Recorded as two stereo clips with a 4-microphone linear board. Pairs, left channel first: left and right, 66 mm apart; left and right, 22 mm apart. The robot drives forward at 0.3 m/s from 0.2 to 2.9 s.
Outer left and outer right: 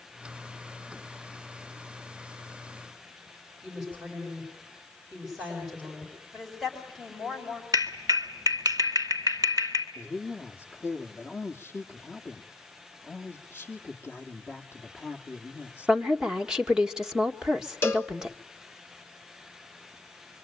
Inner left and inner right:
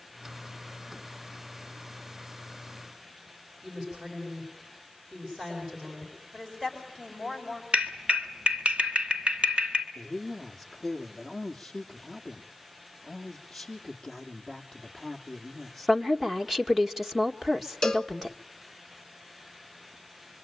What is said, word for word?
He was pretty, he was silent a moment, but his steps became more and more... He realized clearly that only she could help him. Only she could guide him back to the path he had missed. From her bag, she produced a small purse and opened it.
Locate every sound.
3.6 s a woman speaking: 10° right (ahead or behind), 6.5 m
6.3 s a woman speaking: centre (ahead or behind), 5.5 m
7.7 s a clap: 60° right (ahead or behind), 2.5 m
9.9 s a man speaking: 35° left (ahead or behind), 3 m
15.9 s a woman speaking: 10° right (ahead or behind), 1.1 m
17.8 s a cowbell: 35° left (ahead or behind), 1.4 m